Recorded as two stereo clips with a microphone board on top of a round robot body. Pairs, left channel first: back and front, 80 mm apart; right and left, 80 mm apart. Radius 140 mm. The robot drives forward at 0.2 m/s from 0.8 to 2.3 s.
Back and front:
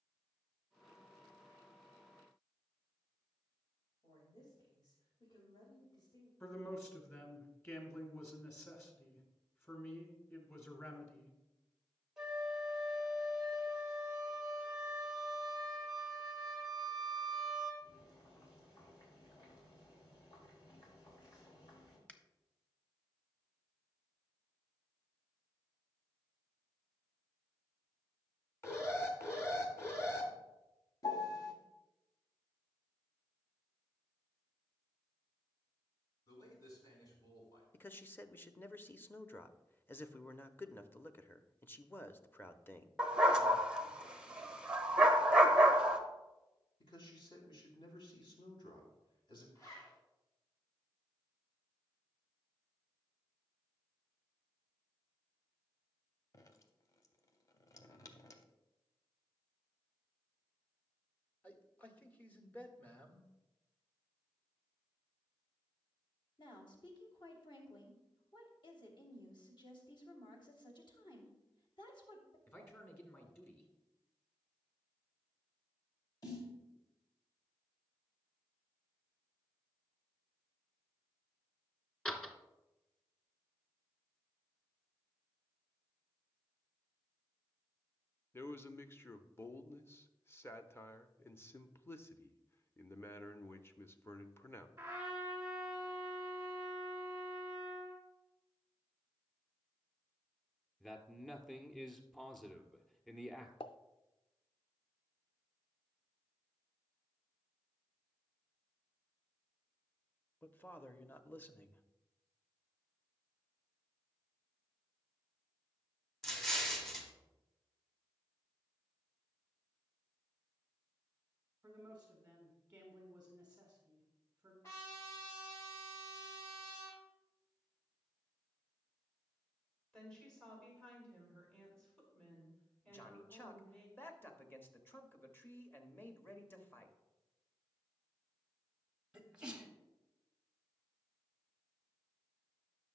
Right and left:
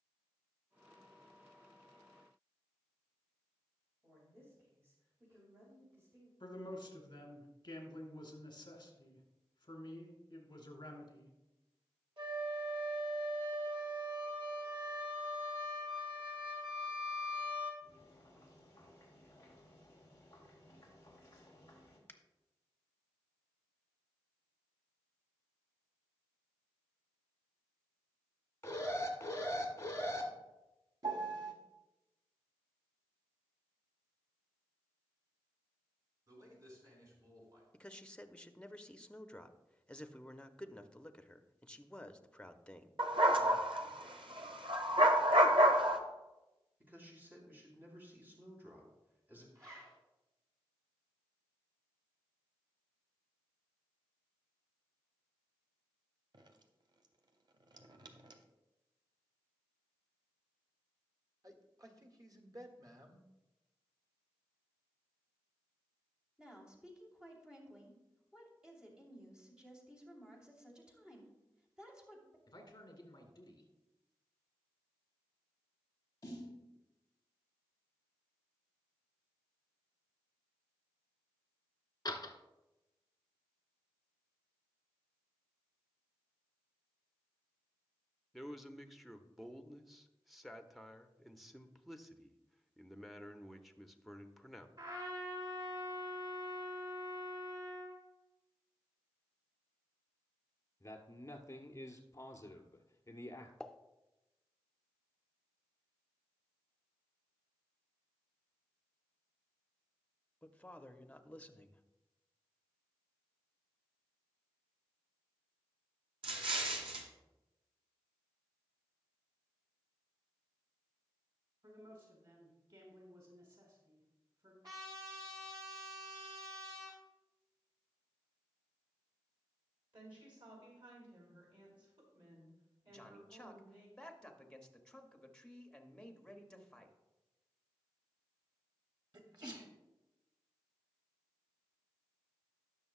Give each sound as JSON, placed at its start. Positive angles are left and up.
{"t": 4.0, "sound": "a woman speaking", "azimuth_deg": 145, "distance_m": 4.0}
{"t": 6.4, "sound": "a man speaking", "azimuth_deg": -120, "distance_m": 3.0}
{"t": 12.2, "sound": "a flute", "azimuth_deg": 85, "distance_m": 2.5}
{"t": 17.8, "sound": "boiling", "azimuth_deg": -145, "distance_m": 3.5}
{"t": 22.1, "sound": "a finger snap", "azimuth_deg": -125, "distance_m": 1.1}
{"t": 28.6, "sound": "an alarm", "azimuth_deg": -140, "distance_m": 2.5}
{"t": 31.0, "sound": "a piano", "azimuth_deg": 130, "distance_m": 1.0}
{"t": 36.3, "sound": "a man speaking", "azimuth_deg": 135, "distance_m": 4.0}
{"t": 37.7, "sound": "a man speaking", "azimuth_deg": -155, "distance_m": 0.8}
{"t": 43.0, "sound": "a dog barking", "azimuth_deg": 80, "distance_m": 1.0}
{"t": 46.8, "sound": "a man speaking", "azimuth_deg": 155, "distance_m": 3.0}
{"t": 49.5, "sound": "a zipper", "azimuth_deg": 130, "distance_m": 4.0}
{"t": 56.3, "sound": "dripping", "azimuth_deg": 130, "distance_m": 0.7}
{"t": 61.4, "sound": "a man speaking", "azimuth_deg": 115, "distance_m": 1.7}
{"t": 66.4, "sound": "a woman speaking", "azimuth_deg": 170, "distance_m": 2.5}
{"t": 72.5, "sound": "a man speaking", "azimuth_deg": -120, "distance_m": 3.0}
{"t": 76.2, "sound": "a snare drum", "azimuth_deg": -140, "distance_m": 2.5}
{"t": 82.0, "sound": "a door slam", "azimuth_deg": -105, "distance_m": 1.3}
{"t": 88.3, "sound": "a man speaking", "azimuth_deg": 180, "distance_m": 0.9}
{"t": 94.8, "sound": "a trumpet", "azimuth_deg": 65, "distance_m": 3.0}
{"t": 100.8, "sound": "a man speaking", "azimuth_deg": -100, "distance_m": 1.8}
{"t": 103.6, "sound": "a pop", "azimuth_deg": -175, "distance_m": 0.5}
{"t": 110.4, "sound": "a man speaking", "azimuth_deg": -145, "distance_m": 0.9}
{"t": 116.2, "sound": "an explosion", "azimuth_deg": 95, "distance_m": 1.4}
{"t": 121.6, "sound": "a man speaking", "azimuth_deg": 70, "distance_m": 3.0}
{"t": 124.6, "sound": "a trumpet", "azimuth_deg": 125, "distance_m": 5.5}
{"t": 129.9, "sound": "a woman speaking", "azimuth_deg": 100, "distance_m": 4.5}
{"t": 132.9, "sound": "a man speaking", "azimuth_deg": -160, "distance_m": 1.4}
{"t": 139.1, "sound": "a sneeze", "azimuth_deg": 75, "distance_m": 1.9}